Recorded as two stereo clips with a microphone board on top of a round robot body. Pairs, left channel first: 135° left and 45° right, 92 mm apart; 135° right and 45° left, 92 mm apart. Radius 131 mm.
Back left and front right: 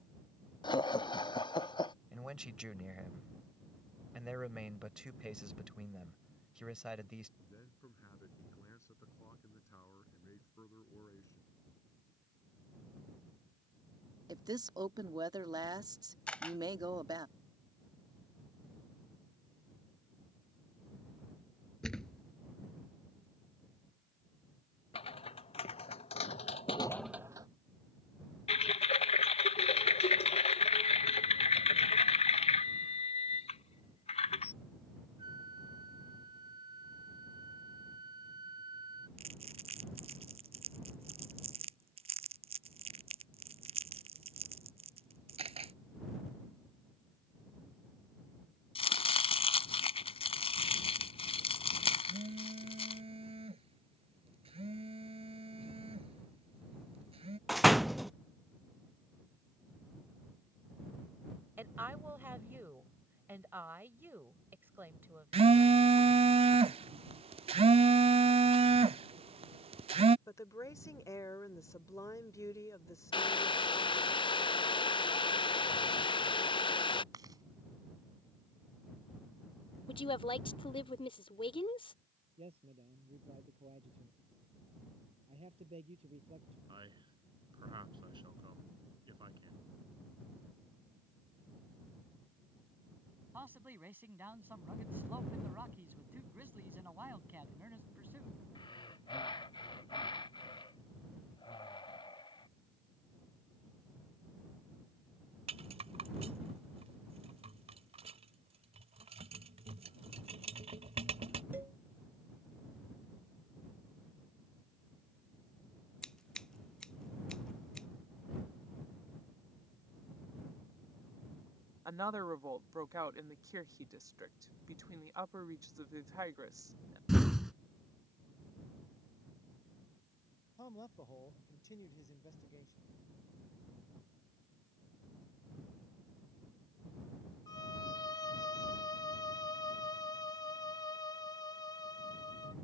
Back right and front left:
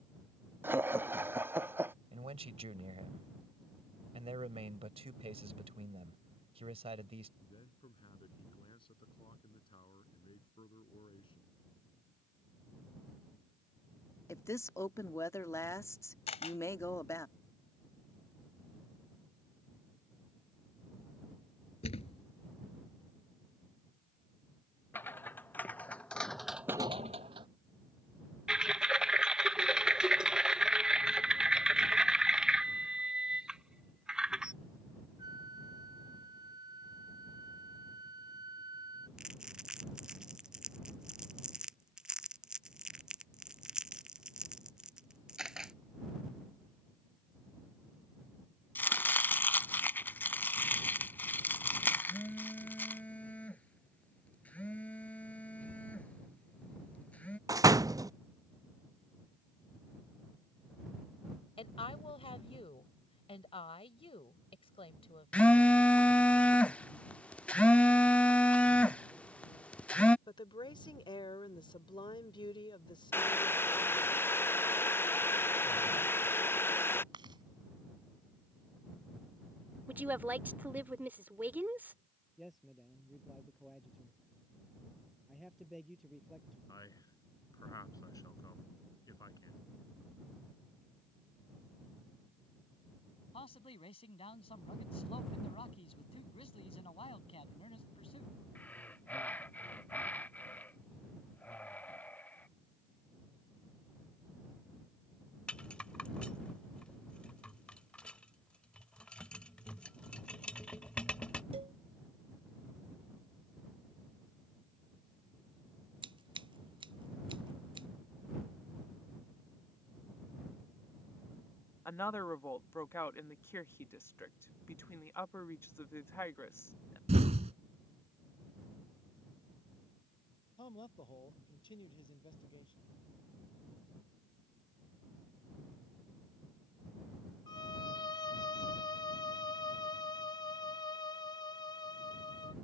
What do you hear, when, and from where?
0.6 s laughter: 110° left
2.1 s a man speaking: 35° left
7.4 s a man speaking: 165° right
14.3 s a woman speaking: 80° right
16.3 s a camera shutter: 145° right
21.8 s a thud: 140° right
24.9 s footsteps: 155° left; by 27.5 s 5° left
28.5 s typing on a keyboard: 125° left
35.2 s a flute: straight ahead
39.2 s crumpling: 35° right
45.4 s a camera shutter: 40° right
48.8 s chopping: 155° left
52.0 s a phone buzzing: 60° right
57.5 s a door slam: 45° left
61.6 s a woman speaking: 115° right
65.3 s a phone buzzing: 60° right
70.3 s a woman speaking: 170° right
73.1 s boiling: 160° left
77.1 s chewing: 5° left
79.9 s a woman speaking: 115° left
82.4 s a man speaking: 45° right
86.7 s a man speaking: 85° right
93.3 s a man speaking: 115° right
98.5 s breathing: 155° left
105.5 s a rattle: 55° right
111.5 s a cowbell: 25° left
116.0 s scissors: 55° left
121.8 s a woman speaking: 80° right
127.1 s an explosion: 40° left
130.6 s a man speaking: 170° right
137.5 s a violin: straight behind